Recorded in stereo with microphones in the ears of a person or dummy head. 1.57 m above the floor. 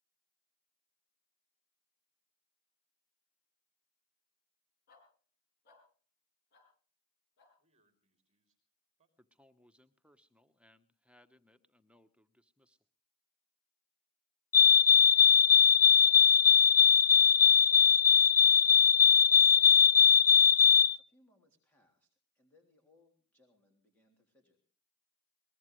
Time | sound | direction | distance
4.9 | a dog barking | 50° left (ahead or behind) | 5 m
7.6 | a man speaking | 35° right (ahead or behind) | 3 m
9.2 | a man speaking | 5° right (ahead or behind) | 1.0 m
14.5 | a fire alarm | 15° left (ahead or behind) | 0.6 m
21.0 | a man speaking | 10° left (ahead or behind) | 3.5 m